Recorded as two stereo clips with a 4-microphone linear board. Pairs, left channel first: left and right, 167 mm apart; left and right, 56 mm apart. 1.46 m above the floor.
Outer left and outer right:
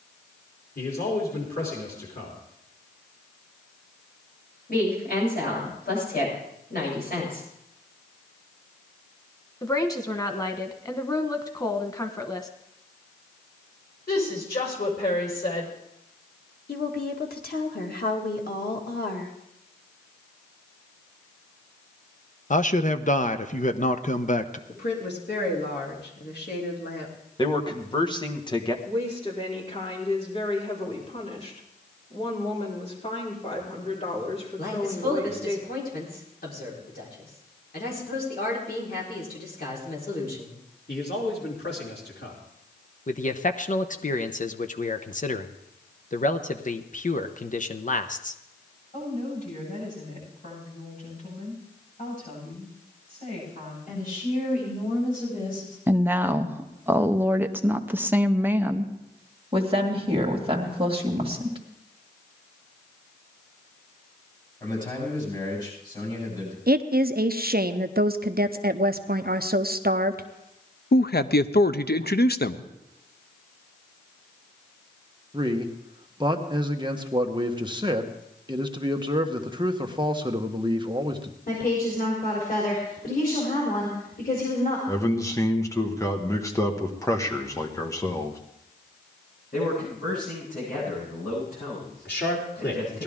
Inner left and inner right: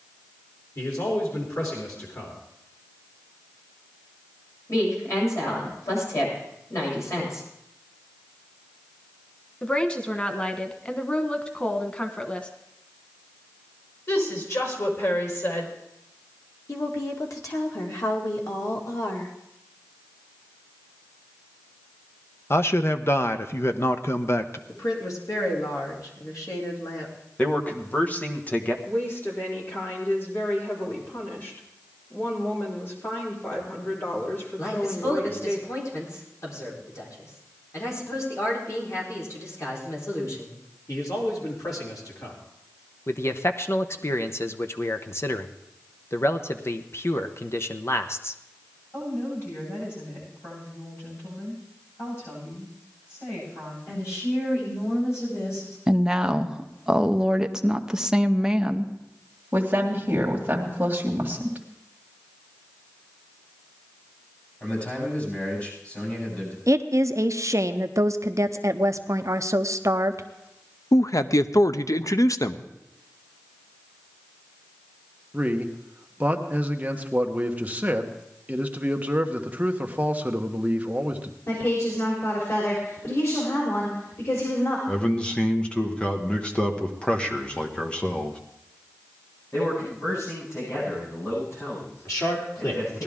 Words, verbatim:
He has always been pressing us to come. Beef and salad plus tip ninety cents. The branches were not lighted, and the room looked cold and comfortless. This is just what Perry said. You will be able to tell her how we all are. I should have died if you had not come back. To... The print was very large in a shaded lamp. They were conversing together. Waste of any kind is very heavily punished. One woman was fined five hundred dollars for throwing away... Like Spoga's disappointments, observed the Duchess. And I suppose the art of being happy is to disguise them as illusion. He has always been pressing us to come. With the affectional experiences which we are considering, the relatively pure condition lasts. Oh no, dear, that isn't it, groaned the old gentleman. I'll tell you. Say, Franz. And the sheer enormous abyss. And now, oh Lord, it's not the same man. With them here, with them close, you mustn't. From the time of his marriage, Sonia had lived... It is a shame that those cadets at West Point are so starved. Who had the authority to introduce them? Three, but as against what we have just said, it is to be observed that the truth or falsehood of a belief always... My page is not got a feather, but he shall have one, because he was not... Evans seems to have got mixed up with pressures like ourselves. They were conversing together in low tones. A sharp click.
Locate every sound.
0.8 s a man speaking: 65° left (ahead or behind), 3.5 m
4.7 s a woman speaking: 65° left (ahead or behind), 7.5 m
9.6 s a woman speaking: 20° left (ahead or behind), 1.2 m
14.1 s a woman speaking: 65° left (ahead or behind), 4.5 m
16.7 s a woman speaking: 65° left (ahead or behind), 2 m
22.5 s a man speaking: 50° left (ahead or behind), 0.7 m
24.7 s a woman speaking: 80° left, 3 m
27.4 s a man speaking: 25° left (ahead or behind), 1.3 m
28.9 s a woman speaking: 40° left (ahead or behind), 4 m
34.6 s a man speaking: 65° left (ahead or behind), 4 m
40.9 s a man speaking: 90° left, 3 m
43.1 s a man speaking: 50° left (ahead or behind), 0.8 m
48.9 s a woman speaking: 45° left (ahead or behind), 10 m
53.9 s a woman speaking: 55° left (ahead or behind), 7.5 m
55.9 s a woman speaking: 10° right (ahead or behind), 0.7 m
59.5 s a woman speaking: 30° right (ahead or behind), 2 m
64.6 s a man speaking: 25° left (ahead or behind), 7.5 m
66.7 s a woman speaking: 65° right (ahead or behind), 0.6 m
70.9 s a man speaking: 70° left (ahead or behind), 0.5 m
75.3 s a man speaking: 25° right (ahead or behind), 1.1 m
81.5 s a woman speaking: 60° left (ahead or behind), 3.5 m
84.9 s a man speaking: 20° left (ahead or behind), 1.4 m
89.5 s a man speaking: 60° left (ahead or behind), 9 m
92.0 s a man speaking: 80° left, 4 m